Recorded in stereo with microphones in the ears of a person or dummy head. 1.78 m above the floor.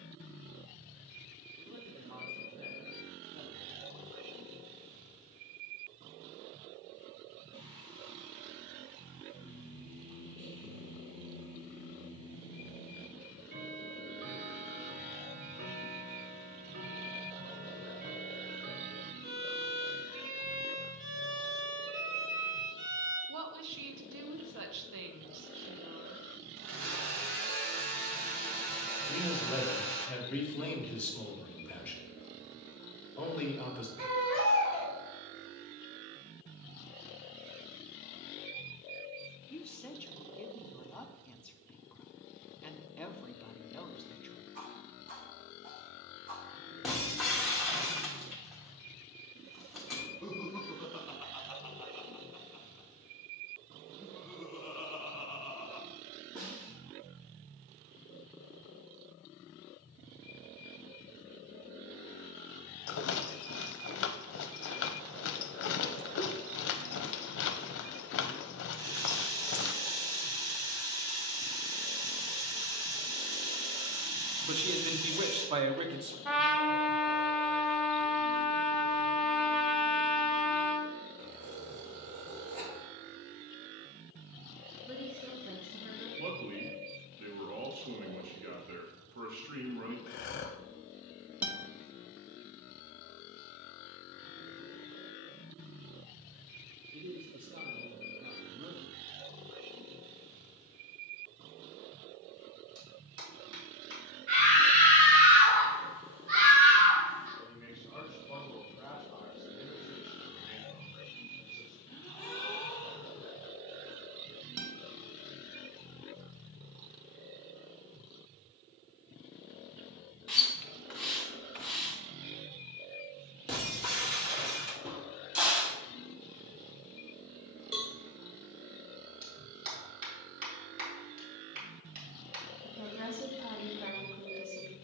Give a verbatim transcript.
What was she to do with such things, Senor? Ina's letter had reflamed his smoldering passion. Only opposite. You said you would give me your love, answered Bancroft, and everybody knows the truth. But she had been bewitched by a wicked sort. But he still thinks to her that... Luckily, they were all swimming when she got there, for a stream running... It is the style of the Rotten River. But he makes an arched bundle of craft ice in imitation of a rainbow. He says, The Progressive Party practically disappeared.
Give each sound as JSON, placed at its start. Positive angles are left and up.
{"t": 1.6, "sound": "a man speaking", "side_deg": -30, "distance_m": 1.2}
{"t": 7.5, "sound": "singing", "side_deg": -25, "distance_m": 1.2}
{"t": 13.2, "sound": "ticking", "side_deg": -45, "distance_m": 0.9}
{"t": 19.2, "sound": "a violin", "side_deg": -25, "distance_m": 2.5}
{"t": 23.3, "sound": "a woman speaking", "side_deg": -65, "distance_m": 1.0}
{"t": 26.6, "sound": "a blender", "side_deg": -50, "distance_m": 0.8}
{"t": 29.1, "sound": "a man speaking", "side_deg": 10, "distance_m": 1.8}
{"t": 34.0, "sound": "a baby crying", "side_deg": -60, "distance_m": 1.8}
{"t": 39.5, "sound": "a woman speaking", "side_deg": 10, "distance_m": 0.8}
{"t": 44.5, "sound": "a whoosh", "side_deg": -55, "distance_m": 2.0}
{"t": 46.8, "sound": "breaking glass", "side_deg": 0, "distance_m": 1.4}
{"t": 50.2, "sound": "laughter", "side_deg": -5, "distance_m": 1.6}
{"t": 56.4, "sound": "a snare drum", "side_deg": -75, "distance_m": 3.0}
{"t": 62.9, "sound": "a rattle", "side_deg": 75, "distance_m": 0.6}
{"t": 68.7, "sound": "a running tap", "side_deg": -20, "distance_m": 1.1}
{"t": 74.5, "sound": "a man speaking", "side_deg": -30, "distance_m": 0.6}
{"t": 76.2, "sound": "a trumpet", "side_deg": -5, "distance_m": 0.7}
{"t": 81.2, "sound": "keys jangling", "side_deg": -35, "distance_m": 0.9}
{"t": 84.9, "sound": "a woman speaking", "side_deg": -40, "distance_m": 2.5}
{"t": 86.2, "sound": "a man speaking", "side_deg": -45, "distance_m": 0.6}
{"t": 90.1, "sound": "breathing", "side_deg": 45, "distance_m": 0.6}
{"t": 91.4, "sound": "a guitar", "side_deg": -10, "distance_m": 0.6}
{"t": 96.9, "sound": "a man speaking", "side_deg": -30, "distance_m": 0.8}
{"t": 102.8, "sound": "a clap", "side_deg": -80, "distance_m": 3.0}
{"t": 104.3, "sound": "a scream", "side_deg": -65, "distance_m": 1.8}
{"t": 107.4, "sound": "a man speaking", "side_deg": -5, "distance_m": 1.1}
{"t": 111.9, "sound": "a gasp", "side_deg": 15, "distance_m": 1.7}
{"t": 114.6, "sound": "a guitar", "side_deg": -65, "distance_m": 0.7}
{"t": 120.3, "sound": "a splash", "side_deg": 0, "distance_m": 1.2}
{"t": 123.5, "sound": "breaking glass", "side_deg": -25, "distance_m": 1.7}
{"t": 124.8, "sound": "a crack", "side_deg": -5, "distance_m": 1.1}
{"t": 127.7, "sound": "a cowbell", "side_deg": -5, "distance_m": 0.8}
{"t": 129.2, "sound": "a clap", "side_deg": -45, "distance_m": 2.5}
{"t": 132.6, "sound": "a woman speaking", "side_deg": -30, "distance_m": 1.2}